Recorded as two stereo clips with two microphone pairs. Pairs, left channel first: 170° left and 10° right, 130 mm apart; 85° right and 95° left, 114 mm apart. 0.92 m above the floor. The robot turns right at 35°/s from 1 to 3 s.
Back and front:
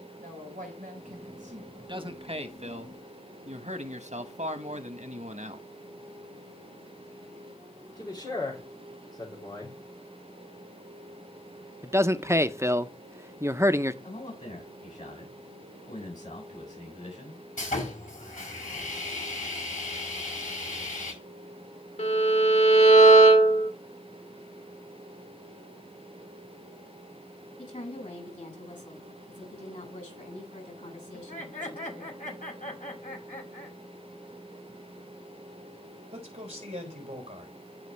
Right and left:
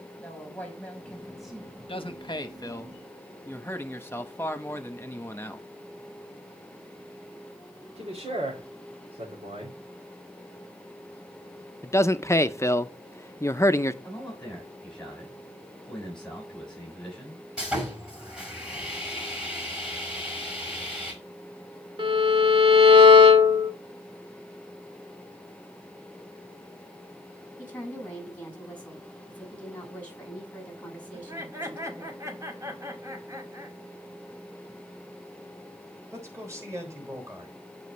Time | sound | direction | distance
0.2 | a woman speaking | 10° right | 4.5 m
1.8 | a man speaking | 60° right | 1.2 m
8.0 | a man speaking | 115° left | 3 m
11.8 | a man speaking | 55° right | 0.6 m
14.0 | a man speaking | 170° right | 6 m
17.6 | sawing | 175° left | 9 m
22.0 | a violin | 140° left | 1.6 m
27.6 | a woman speaking | 160° right | 6.5 m
31.1 | laughter | 160° left | 6 m
36.1 | a man speaking | 30° left | 4.5 m